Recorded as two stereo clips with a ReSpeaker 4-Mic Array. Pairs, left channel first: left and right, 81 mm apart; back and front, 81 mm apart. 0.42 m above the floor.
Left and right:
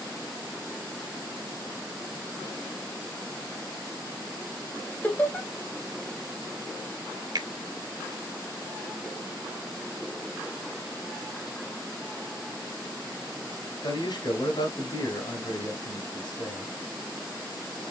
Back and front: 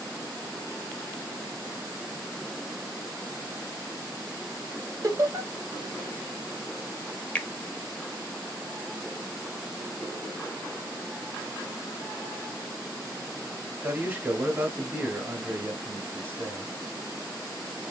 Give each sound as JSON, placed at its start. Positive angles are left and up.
{"t": 5.0, "sound": "laughter", "azimuth_deg": 30, "distance_m": 1.8}
{"t": 7.3, "sound": "a finger snap", "azimuth_deg": -110, "distance_m": 0.9}
{"t": 13.8, "sound": "a man speaking", "azimuth_deg": 65, "distance_m": 2.5}